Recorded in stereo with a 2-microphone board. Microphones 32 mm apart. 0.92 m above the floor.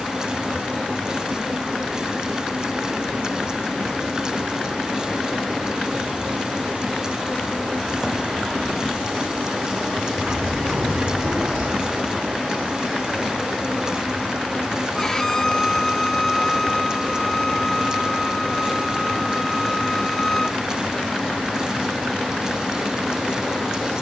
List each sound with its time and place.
10.2 s a bird: 55° right (ahead or behind), 9 m
14.9 s a violin: 15° left (ahead or behind), 0.9 m